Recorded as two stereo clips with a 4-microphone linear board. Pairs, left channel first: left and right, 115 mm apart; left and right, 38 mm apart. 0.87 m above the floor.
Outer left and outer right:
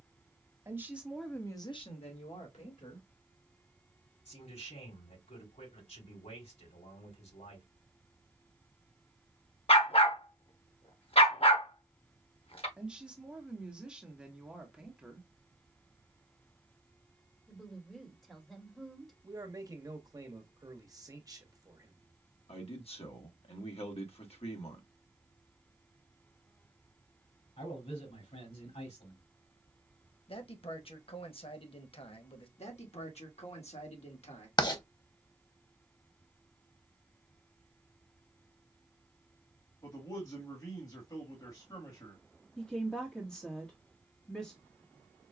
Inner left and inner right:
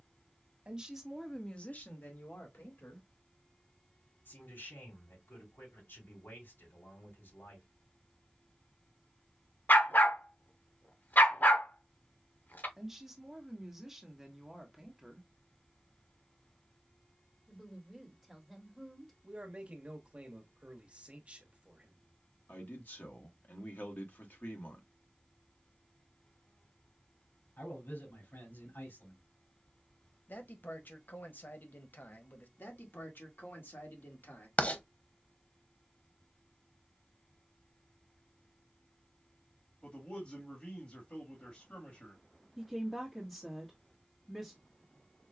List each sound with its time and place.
0.7 s a woman speaking: 25° right (ahead or behind), 1.4 m; by 3.1 s 85° left, 2 m
4.2 s a man speaking: 75° left (ahead or behind), 3.5 m
9.7 s a dog barking: 55° left (ahead or behind), 0.8 m
12.8 s a woman speaking: 10° right (ahead or behind), 1.0 m
17.5 s a woman speaking: centre (ahead or behind), 1.4 m
19.2 s a man speaking: 35° right (ahead or behind), 1.0 m
22.5 s a man speaking: 60° left (ahead or behind), 1.2 m
27.6 s a man speaking: 70° left (ahead or behind), 2.5 m
30.3 s a man speaking: 55° left (ahead or behind), 0.8 m
32.6 s a man speaking: 65° left (ahead or behind), 1.4 m
34.6 s writing: 40° left (ahead or behind), 0.6 m
39.8 s a man speaking: 35° left (ahead or behind), 1.6 m
42.6 s a woman speaking: 5° left (ahead or behind), 1.0 m